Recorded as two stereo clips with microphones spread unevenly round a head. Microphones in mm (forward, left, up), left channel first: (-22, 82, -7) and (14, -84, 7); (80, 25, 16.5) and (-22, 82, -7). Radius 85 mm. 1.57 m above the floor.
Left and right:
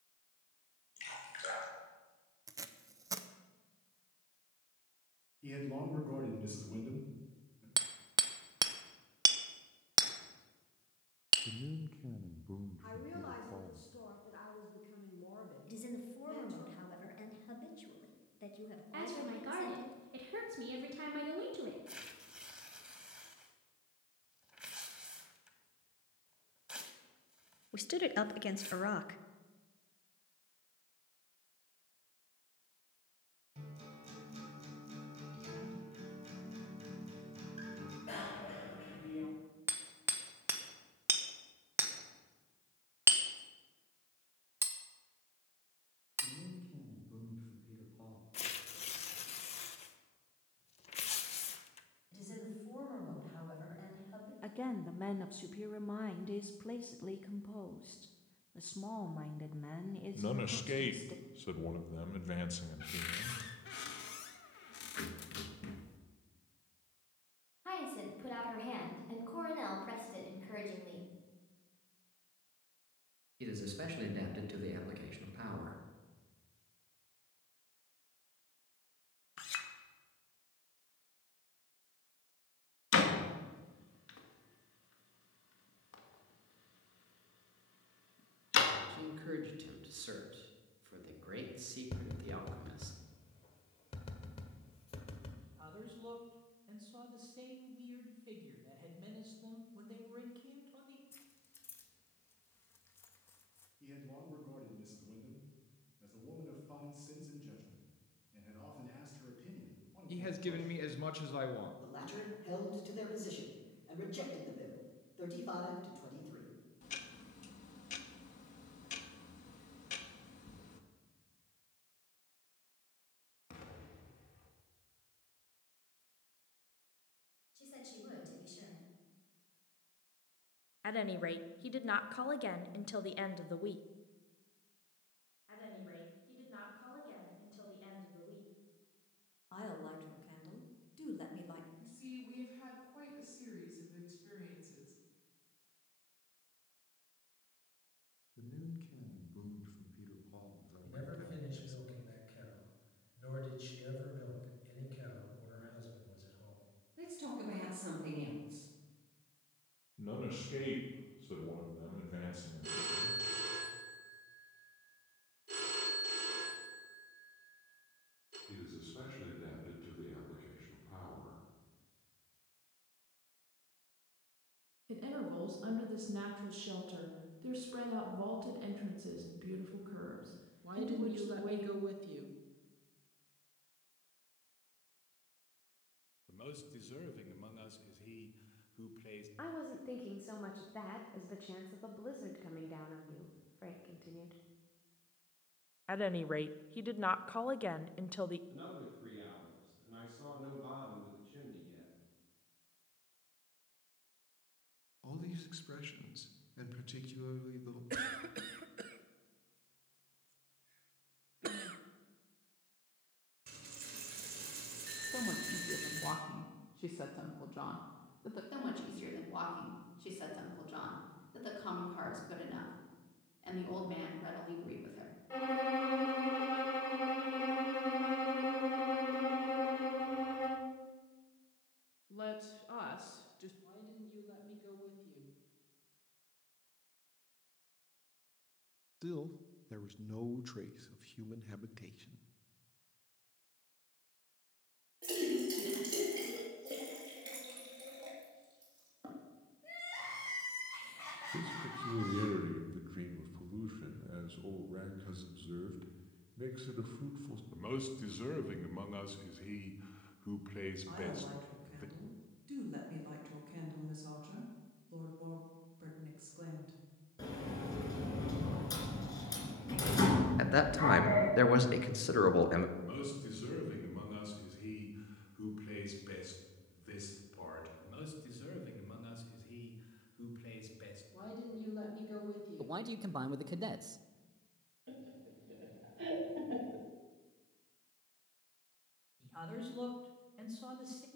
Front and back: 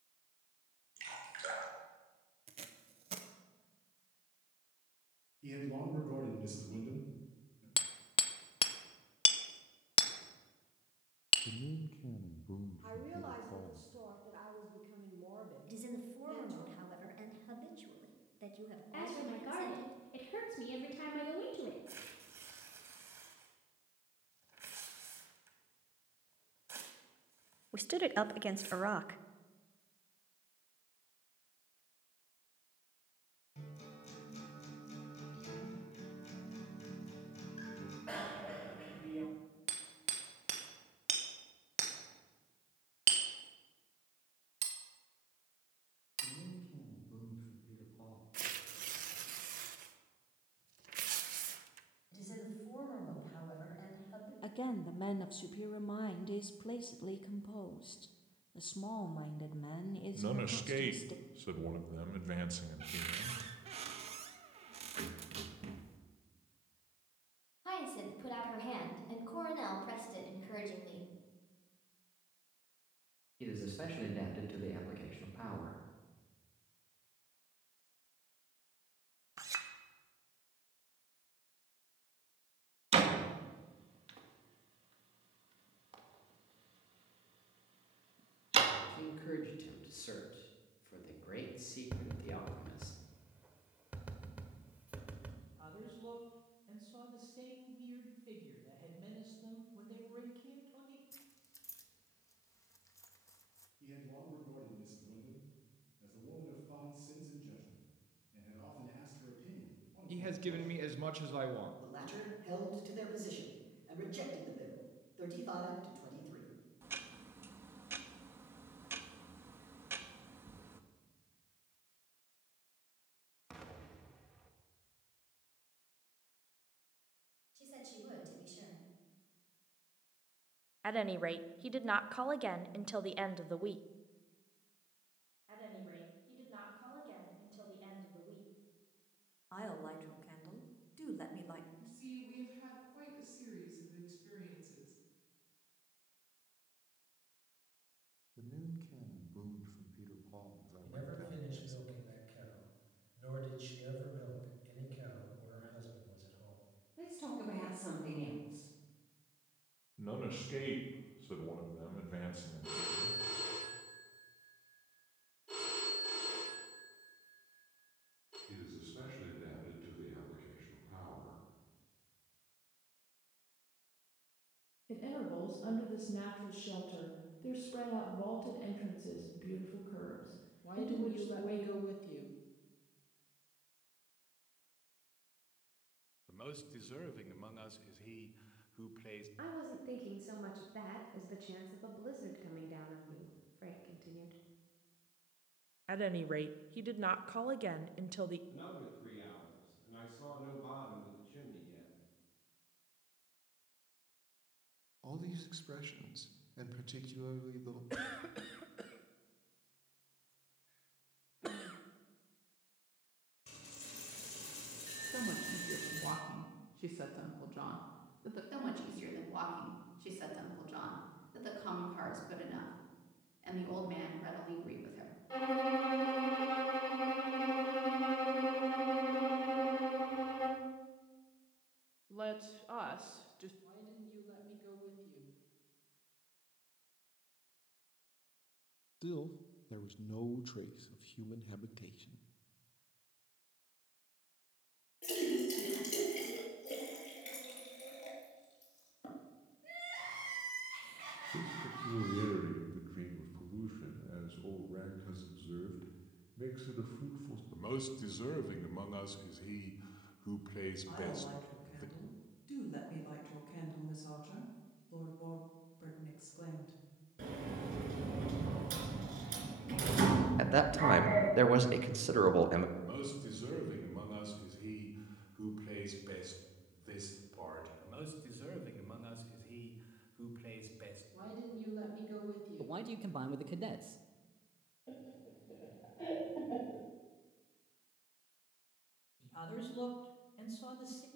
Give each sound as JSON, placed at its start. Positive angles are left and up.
{"t": 1.0, "sound": "dripping", "azimuth_deg": 150, "distance_m": 5.0}
{"t": 2.5, "sound": "tape being pulled", "azimuth_deg": -150, "distance_m": 0.7}
{"t": 5.4, "sound": "a man speaking", "azimuth_deg": -175, "distance_m": 4.0}
{"t": 7.8, "sound": "hammering", "azimuth_deg": -20, "distance_m": 0.7}
{"t": 11.4, "sound": "a man speaking", "azimuth_deg": 10, "distance_m": 0.6}
{"t": 12.8, "sound": "a woman speaking", "azimuth_deg": 120, "distance_m": 1.6}
{"t": 15.7, "sound": "a woman speaking", "azimuth_deg": 145, "distance_m": 2.5}
{"t": 18.9, "sound": "a woman speaking", "azimuth_deg": -50, "distance_m": 1.3}
{"t": 21.9, "sound": "tearing paper", "azimuth_deg": -140, "distance_m": 1.4}
{"t": 27.7, "sound": "a woman speaking", "azimuth_deg": 70, "distance_m": 0.7}
{"t": 33.5, "sound": "a guitar", "azimuth_deg": -25, "distance_m": 3.5}
{"t": 38.1, "sound": "a bicycle bell", "azimuth_deg": 45, "distance_m": 5.0}
{"t": 39.7, "sound": "hammering", "azimuth_deg": -155, "distance_m": 1.4}
{"t": 46.2, "sound": "a man speaking", "azimuth_deg": 15, "distance_m": 4.0}
{"t": 48.3, "sound": "tearing paper", "azimuth_deg": 155, "distance_m": 1.0}
{"t": 52.1, "sound": "a woman speaking", "azimuth_deg": 25, "distance_m": 7.0}
{"t": 54.4, "sound": "a woman speaking", "azimuth_deg": 20, "distance_m": 0.6}
{"t": 60.1, "sound": "a man speaking", "azimuth_deg": 155, "distance_m": 1.1}
{"t": 62.8, "sound": "a cupboard door", "azimuth_deg": 115, "distance_m": 1.2}
{"t": 67.7, "sound": "a woman speaking", "azimuth_deg": 20, "distance_m": 3.0}
{"t": 73.4, "sound": "a man speaking", "azimuth_deg": -110, "distance_m": 2.0}
{"t": 79.4, "sound": "a clink", "azimuth_deg": 85, "distance_m": 1.3}
{"t": 82.9, "sound": "a door slam", "azimuth_deg": 115, "distance_m": 2.0}
{"t": 88.9, "sound": "a man speaking", "azimuth_deg": -55, "distance_m": 2.0}
{"t": 91.9, "sound": "tapping", "azimuth_deg": 65, "distance_m": 1.4}
{"t": 95.4, "sound": "a man speaking", "azimuth_deg": -145, "distance_m": 3.0}
{"t": 101.1, "sound": "keys jangling", "azimuth_deg": 25, "distance_m": 1.3}
{"t": 103.8, "sound": "a man speaking", "azimuth_deg": -165, "distance_m": 3.0}
{"t": 110.1, "sound": "a man speaking", "azimuth_deg": 135, "distance_m": 0.9}
{"t": 111.8, "sound": "a man speaking", "azimuth_deg": 155, "distance_m": 5.5}
{"t": 116.8, "sound": "ticking", "azimuth_deg": 75, "distance_m": 1.1}
{"t": 123.5, "sound": "an explosion", "azimuth_deg": 55, "distance_m": 2.5}
{"t": 127.5, "sound": "a woman speaking", "azimuth_deg": 130, "distance_m": 7.5}
{"t": 130.8, "sound": "a woman speaking", "azimuth_deg": 65, "distance_m": 0.9}
{"t": 135.5, "sound": "a woman speaking", "azimuth_deg": 115, "distance_m": 4.0}
{"t": 139.5, "sound": "a woman speaking", "azimuth_deg": 40, "distance_m": 2.5}
{"t": 141.8, "sound": "a woman speaking", "azimuth_deg": 180, "distance_m": 7.5}
{"t": 148.4, "sound": "a man speaking", "azimuth_deg": 90, "distance_m": 1.7}
{"t": 150.8, "sound": "a man speaking", "azimuth_deg": 135, "distance_m": 8.0}
{"t": 157.0, "sound": "a man speaking", "azimuth_deg": -115, "distance_m": 3.0}
{"t": 160.0, "sound": "a man speaking", "azimuth_deg": 50, "distance_m": 1.8}
{"t": 162.6, "sound": "a phone ringing", "azimuth_deg": -115, "distance_m": 4.0}
{"t": 168.5, "sound": "a man speaking", "azimuth_deg": 170, "distance_m": 4.0}
{"t": 174.9, "sound": "a woman speaking", "azimuth_deg": -80, "distance_m": 2.0}
{"t": 180.6, "sound": "a woman speaking", "azimuth_deg": -60, "distance_m": 1.8}
{"t": 186.3, "sound": "a man speaking", "azimuth_deg": 50, "distance_m": 1.3}
{"t": 189.4, "sound": "a woman speaking", "azimuth_deg": 180, "distance_m": 1.4}
{"t": 195.9, "sound": "a woman speaking", "azimuth_deg": -175, "distance_m": 0.5}
{"t": 198.5, "sound": "a man speaking", "azimuth_deg": -25, "distance_m": 5.0}
{"t": 205.0, "sound": "a man speaking", "azimuth_deg": 95, "distance_m": 1.4}
{"t": 207.9, "sound": "a cough", "azimuth_deg": -115, "distance_m": 0.9}
{"t": 213.5, "sound": "a dropped coin", "azimuth_deg": -50, "distance_m": 2.5}
{"t": 215.1, "sound": "a woman speaking", "azimuth_deg": 170, "distance_m": 1.2}
{"t": 218.5, "sound": "a woman speaking", "azimuth_deg": 160, "distance_m": 4.0}
{"t": 225.3, "sound": "a violin", "azimuth_deg": 25, "distance_m": 3.0}
{"t": 232.1, "sound": "a woman speaking", "azimuth_deg": 65, "distance_m": 1.1}
{"t": 233.6, "sound": "a woman speaking", "azimuth_deg": 155, "distance_m": 3.5}
{"t": 239.0, "sound": "a man speaking", "azimuth_deg": 10, "distance_m": 0.6}
{"t": 245.0, "sound": "a splash", "azimuth_deg": -10, "distance_m": 3.5}
{"t": 249.6, "sound": "crying", "azimuth_deg": 180, "distance_m": 7.0}
{"t": 251.3, "sound": "a man speaking", "azimuth_deg": -140, "distance_m": 1.5}
{"t": 257.5, "sound": "a man speaking", "azimuth_deg": 20, "distance_m": 1.4}
{"t": 260.9, "sound": "a woman speaking", "azimuth_deg": -35, "distance_m": 3.0}
{"t": 267.2, "sound": "a sliding door", "azimuth_deg": 170, "distance_m": 3.5}
{"t": 270.4, "sound": "a man speaking", "azimuth_deg": 130, "distance_m": 1.2}
{"t": 272.8, "sound": "a man speaking", "azimuth_deg": 95, "distance_m": 4.0}
{"t": 277.8, "sound": "a man speaking", "azimuth_deg": 75, "distance_m": 2.5}
{"t": 281.1, "sound": "a woman speaking", "azimuth_deg": 170, "distance_m": 2.5}
{"t": 282.6, "sound": "a man speaking", "azimuth_deg": -145, "distance_m": 0.6}
{"t": 284.9, "sound": "laughter", "azimuth_deg": -105, "distance_m": 3.0}
{"t": 289.2, "sound": "a man speaking", "azimuth_deg": 5, "distance_m": 3.5}